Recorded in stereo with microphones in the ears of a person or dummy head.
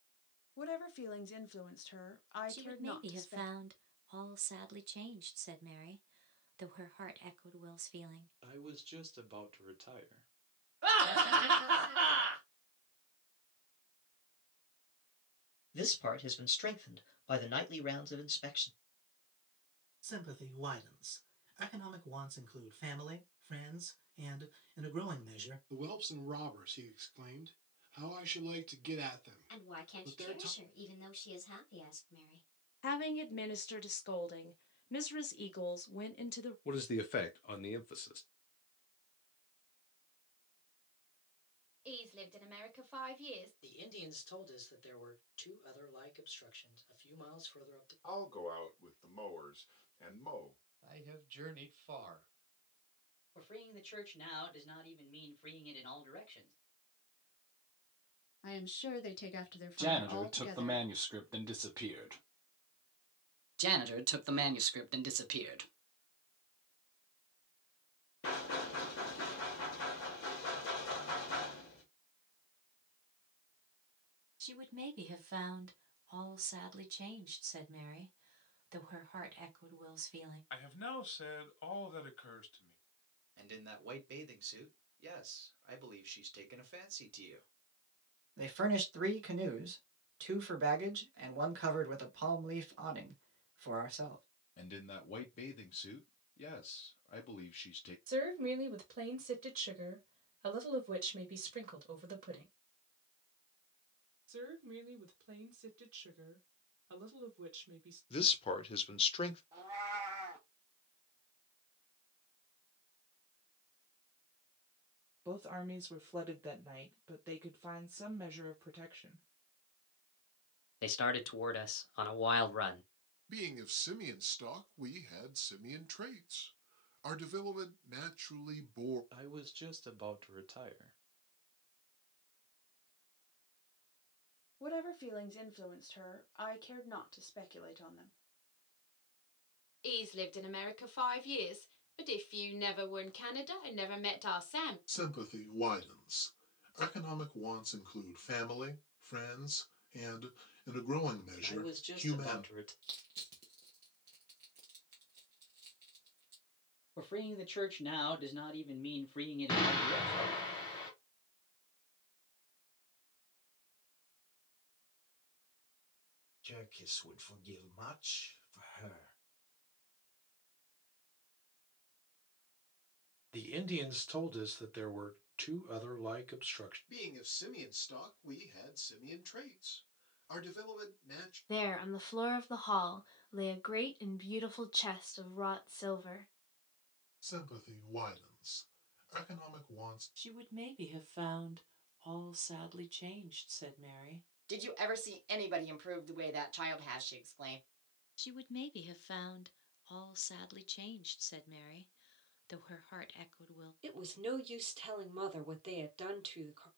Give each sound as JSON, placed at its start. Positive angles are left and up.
{"t": 0.6, "sound": "a woman speaking", "side_deg": 65, "distance_m": 0.6}
{"t": 2.5, "sound": "a woman speaking", "side_deg": -45, "distance_m": 0.6}
{"t": 8.4, "sound": "a man speaking", "side_deg": -30, "distance_m": 0.8}
{"t": 10.8, "sound": "laughter", "side_deg": -60, "distance_m": 1.0}
{"t": 15.7, "sound": "a man speaking", "side_deg": 55, "distance_m": 0.9}
{"t": 20.0, "sound": "a man speaking", "side_deg": -70, "distance_m": 1.3}
{"t": 25.7, "sound": "a man speaking", "side_deg": -40, "distance_m": 0.9}
{"t": 29.5, "sound": "a woman speaking", "side_deg": 80, "distance_m": 1.7}
{"t": 32.8, "sound": "a woman speaking", "side_deg": 55, "distance_m": 0.7}
{"t": 36.6, "sound": "a man speaking", "side_deg": 40, "distance_m": 0.5}
{"t": 41.9, "sound": "a woman speaking", "side_deg": -5, "distance_m": 1.1}
{"t": 43.6, "sound": "a man speaking", "side_deg": 75, "distance_m": 1.5}
{"t": 48.0, "sound": "a man speaking", "side_deg": 25, "distance_m": 1.4}
{"t": 50.8, "sound": "a man speaking", "side_deg": -45, "distance_m": 1.1}
{"t": 53.4, "sound": "a man speaking", "side_deg": 40, "distance_m": 1.8}
{"t": 58.4, "sound": "a woman speaking", "side_deg": 55, "distance_m": 0.6}
{"t": 59.8, "sound": "a man speaking", "side_deg": -15, "distance_m": 0.7}
{"t": 63.6, "sound": "a man speaking", "side_deg": -75, "distance_m": 0.8}
{"t": 68.2, "sound": "knocking", "side_deg": 85, "distance_m": 1.3}
{"t": 74.4, "sound": "a woman speaking", "side_deg": -50, "distance_m": 1.3}
{"t": 80.5, "sound": "a man speaking", "side_deg": 80, "distance_m": 1.4}
{"t": 83.4, "sound": "a man speaking", "side_deg": -60, "distance_m": 1.1}
{"t": 88.4, "sound": "a man speaking", "side_deg": -70, "distance_m": 1.3}
{"t": 94.6, "sound": "a man speaking", "side_deg": 45, "distance_m": 0.6}
{"t": 98.1, "sound": "a woman speaking", "side_deg": -45, "distance_m": 1.1}
{"t": 104.3, "sound": "a woman speaking", "side_deg": -70, "distance_m": 0.9}
{"t": 108.1, "sound": "a man speaking", "side_deg": 30, "distance_m": 0.7}
{"t": 109.5, "sound": "a cat meowing", "side_deg": -15, "distance_m": 0.8}
{"t": 115.2, "sound": "a woman speaking", "side_deg": -10, "distance_m": 0.5}
{"t": 120.8, "sound": "a man speaking", "side_deg": 80, "distance_m": 0.7}
{"t": 123.3, "sound": "a man speaking", "side_deg": -55, "distance_m": 0.6}
{"t": 129.1, "sound": "a man speaking", "side_deg": -25, "distance_m": 0.6}
{"t": 134.6, "sound": "a woman speaking", "side_deg": 20, "distance_m": 1.0}
{"t": 139.8, "sound": "a woman speaking", "side_deg": 75, "distance_m": 1.0}
{"t": 144.9, "sound": "a man speaking", "side_deg": 50, "distance_m": 1.2}
{"t": 151.4, "sound": "a man speaking", "side_deg": 45, "distance_m": 1.6}
{"t": 152.8, "sound": "crushing", "side_deg": -15, "distance_m": 0.6}
{"t": 157.0, "sound": "a man speaking", "side_deg": 30, "distance_m": 0.6}
{"t": 159.5, "sound": "an explosion", "side_deg": 20, "distance_m": 0.8}
{"t": 166.4, "sound": "a man speaking", "side_deg": 40, "distance_m": 1.8}
{"t": 173.3, "sound": "a man speaking", "side_deg": -10, "distance_m": 0.9}
{"t": 176.9, "sound": "a man speaking", "side_deg": 80, "distance_m": 1.5}
{"t": 181.5, "sound": "a woman speaking", "side_deg": 20, "distance_m": 0.7}
{"t": 187.2, "sound": "a man speaking", "side_deg": 40, "distance_m": 1.7}
{"t": 190.2, "sound": "a woman speaking", "side_deg": -30, "distance_m": 0.8}
{"t": 194.5, "sound": "a woman speaking", "side_deg": -65, "distance_m": 1.0}
{"t": 198.2, "sound": "a woman speaking", "side_deg": 60, "distance_m": 0.5}
{"t": 203.8, "sound": "a woman speaking", "side_deg": -35, "distance_m": 1.0}